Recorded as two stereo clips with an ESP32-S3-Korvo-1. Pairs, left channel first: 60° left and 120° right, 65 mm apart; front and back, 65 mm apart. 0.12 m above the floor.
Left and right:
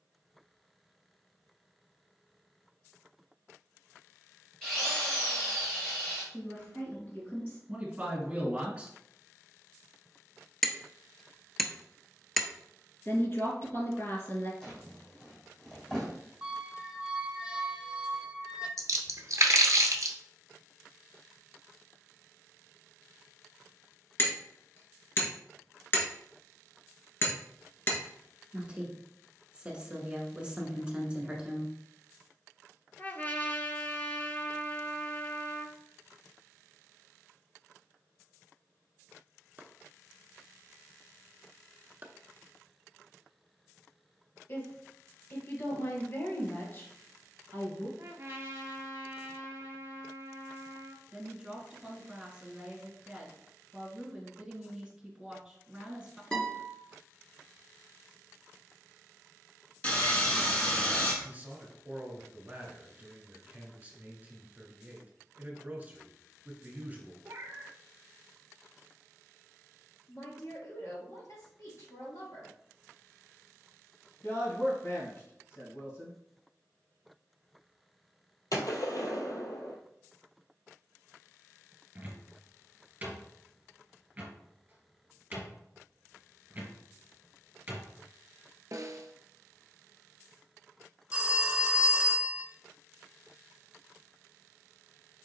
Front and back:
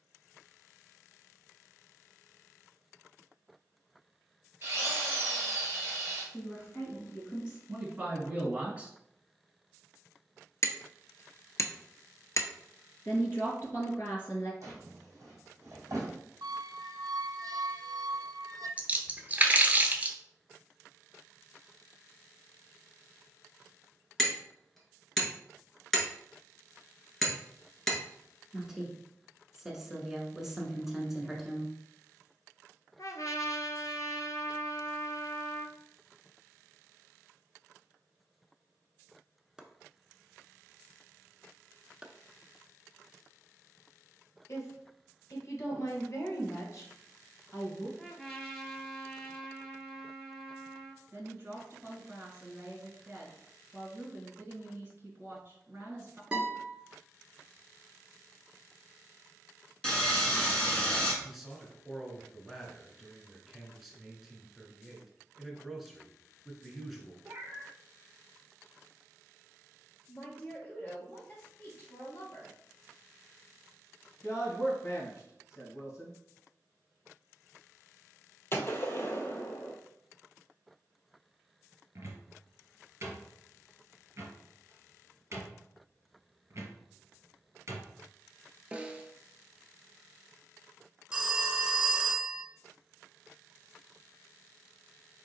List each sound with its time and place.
4.6 s a drill: 135° left, 2.5 m
6.3 s a woman speaking: 30° left, 2.5 m
7.7 s a man speaking: 150° right, 1.6 m
10.6 s hammering: 25° right, 0.6 m
13.1 s a woman speaking: 25° left, 2.5 m
14.6 s a drawer: 145° left, 2.5 m
16.4 s a squeak: 165° left, 0.5 m
18.8 s a splash: 120° right, 0.6 m
24.2 s hammering: 85° left, 1.3 m
28.5 s a woman speaking: 110° right, 1.1 m
33.0 s a trumpet: straight ahead, 0.6 m
39.6 s chopping: 115° right, 0.6 m
44.5 s a woman speaking: 25° left, 1.9 m
48.0 s a trumpet: 80° right, 0.8 m
51.1 s a woman speaking: 160° left, 2.0 m
56.3 s a guitar: 125° left, 1.5 m
59.8 s sawing: 50° left, 1.3 m
61.2 s a man speaking: 95° right, 1.2 m
67.2 s a cat meowing: 135° right, 0.8 m
70.1 s a woman speaking: 60° left, 2 m
74.2 s a man speaking: 35° left, 2.5 m
78.5 s a gunshot: 45° left, 0.8 m
82.0 s a cupboard door: straight behind, 1.5 m
88.7 s a snare drum: 110° right, 0.5 m
91.1 s a phone ringing: 140° right, 0.6 m